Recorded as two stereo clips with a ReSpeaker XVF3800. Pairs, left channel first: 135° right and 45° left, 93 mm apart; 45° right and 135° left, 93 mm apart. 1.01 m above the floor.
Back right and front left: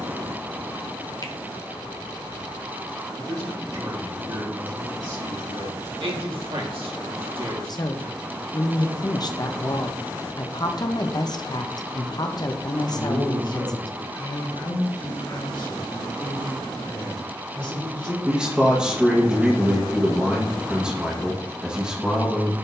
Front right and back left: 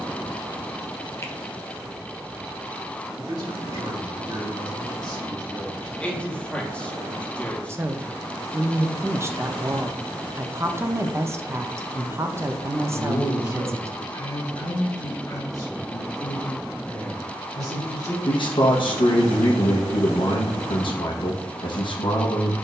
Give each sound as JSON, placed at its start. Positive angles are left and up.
{"t": 1.2, "sound": "a finger snap", "azimuth_deg": -100, "distance_m": 0.8}
{"t": 3.2, "sound": "a man speaking", "azimuth_deg": 90, "distance_m": 2.0}
{"t": 6.0, "sound": "a man speaking", "azimuth_deg": 30, "distance_m": 1.7}
{"t": 7.7, "sound": "a woman speaking", "azimuth_deg": -165, "distance_m": 0.7}
{"t": 12.9, "sound": "a man speaking", "azimuth_deg": -100, "distance_m": 2.0}
{"t": 18.2, "sound": "a man speaking", "azimuth_deg": -35, "distance_m": 1.3}